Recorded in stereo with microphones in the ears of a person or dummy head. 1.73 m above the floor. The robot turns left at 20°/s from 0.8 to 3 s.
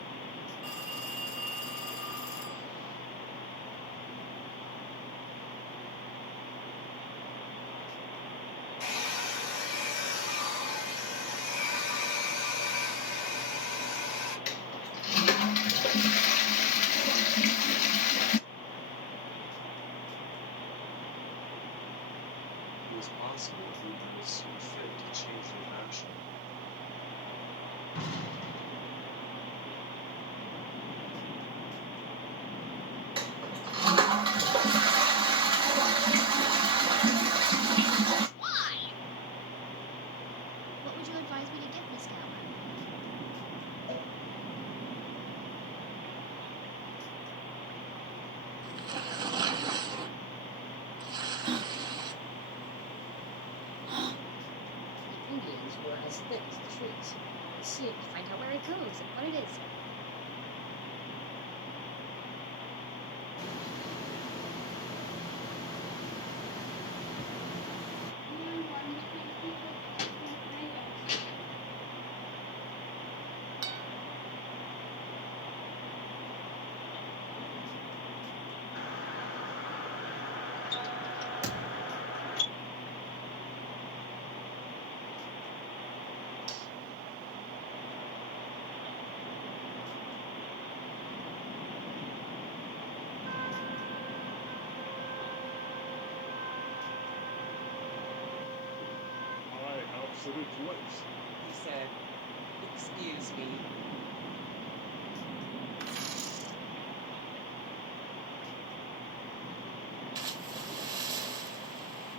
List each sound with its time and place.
0.6 s a phone ringing: 140° left, 5.5 m; by 2.6 s 105° left, 5.5 m
8.8 s a hair dryer: 70° left (ahead or behind), 3.5 m
14.5 s a toilet flushing: 45° left (ahead or behind), 0.5 m
22.9 s a man speaking: 70° left (ahead or behind), 4 m
27.9 s an explosion: 80° left, 5.5 m
33.2 s a toilet flushing: 25° right (ahead or behind), 0.9 m
38.4 s a shout: 75° left (ahead or behind), 2 m
40.8 s a woman speaking: 70° right (ahead or behind), 0.9 m
43.9 s a cowbell: 40° left (ahead or behind), 2.5 m
48.6 s tearing paper: 25° right (ahead or behind), 0.7 m
51.5 s a gasp: 30° right (ahead or behind), 1.4 m
55.1 s a man speaking: 75° left (ahead or behind), 3 m
58.0 s a woman speaking: 85° right, 1.2 m
63.4 s a hiss: 25° left (ahead or behind), 1.7 m
68.2 s a child speaking: 40° left (ahead or behind), 3.5 m
73.6 s a guitar: 20° right (ahead or behind), 1.1 m
78.8 s a doorbell: 75° left (ahead or behind), 4.5 m
81.4 s a thud: 15° right (ahead or behind), 3 m
86.5 s cutlery clinking: 55° right (ahead or behind), 2.5 m
93.2 s a trumpet: 40° right (ahead or behind), 1.2 m
99.5 s a man speaking: 15° left (ahead or behind), 0.8 m
101.4 s a woman speaking: 45° right (ahead or behind), 1.3 m
105.8 s a dropped coin: 60° right (ahead or behind), 2.5 m
110.2 s a splash: 20° right (ahead or behind), 1.5 m